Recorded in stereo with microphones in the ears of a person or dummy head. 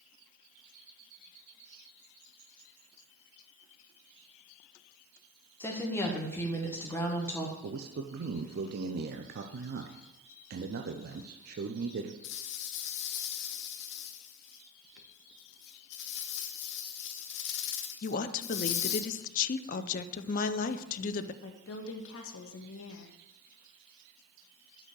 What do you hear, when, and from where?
5.6 s a woman speaking: 15° left (ahead or behind), 1.2 m
7.6 s a man speaking: 50° right (ahead or behind), 0.6 m
12.2 s a rattle: 65° left (ahead or behind), 0.7 m
18.0 s a woman speaking: 45° left (ahead or behind), 0.5 m
21.4 s a woman speaking: 75° left (ahead or behind), 1.2 m